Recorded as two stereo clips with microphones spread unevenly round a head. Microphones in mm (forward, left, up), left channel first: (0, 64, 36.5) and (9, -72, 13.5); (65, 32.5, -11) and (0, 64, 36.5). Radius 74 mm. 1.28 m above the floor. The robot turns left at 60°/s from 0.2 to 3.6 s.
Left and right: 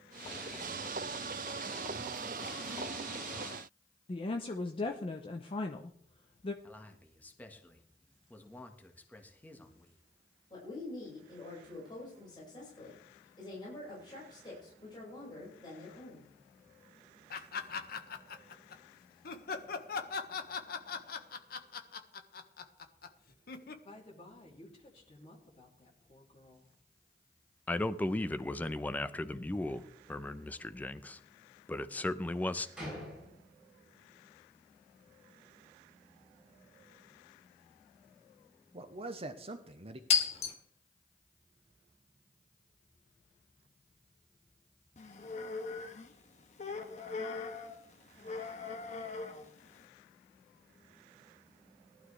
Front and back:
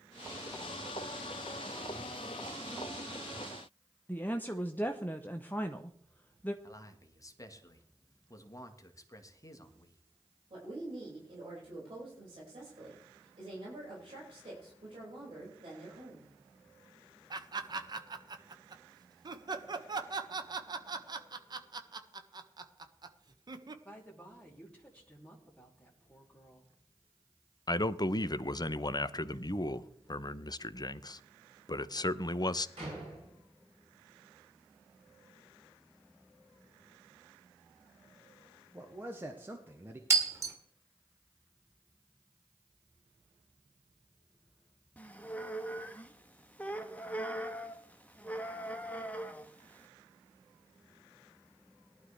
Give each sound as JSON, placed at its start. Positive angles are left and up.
{"t": 4.1, "sound": "a woman speaking", "azimuth_deg": 40, "distance_m": 0.8}
{"t": 6.6, "sound": "a man speaking", "azimuth_deg": 15, "distance_m": 1.5}
{"t": 10.5, "sound": "a woman speaking", "azimuth_deg": 155, "distance_m": 5.5}
{"t": 17.3, "sound": "laughter", "azimuth_deg": 115, "distance_m": 1.5}
{"t": 23.9, "sound": "a woman speaking", "azimuth_deg": 45, "distance_m": 2.5}
{"t": 27.7, "sound": "a man speaking", "azimuth_deg": 15, "distance_m": 0.7}
{"t": 32.8, "sound": "a door slam", "azimuth_deg": -170, "distance_m": 9.5}
{"t": 38.7, "sound": "a man speaking", "azimuth_deg": -115, "distance_m": 0.9}
{"t": 40.1, "sound": "breaking glass", "azimuth_deg": 135, "distance_m": 1.8}
{"t": 45.0, "sound": "a squeak", "azimuth_deg": 55, "distance_m": 1.2}